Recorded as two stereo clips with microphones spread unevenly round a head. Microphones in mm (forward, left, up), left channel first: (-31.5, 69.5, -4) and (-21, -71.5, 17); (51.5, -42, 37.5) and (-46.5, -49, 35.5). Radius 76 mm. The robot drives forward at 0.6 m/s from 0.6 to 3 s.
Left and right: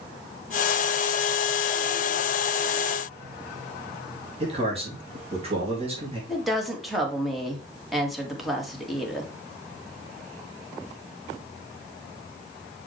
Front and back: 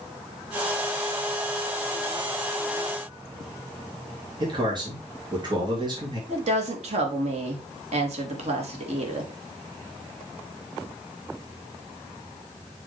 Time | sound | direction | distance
4.4 | a man speaking | 135° right | 3 m
6.3 | a woman speaking | 175° right | 2.5 m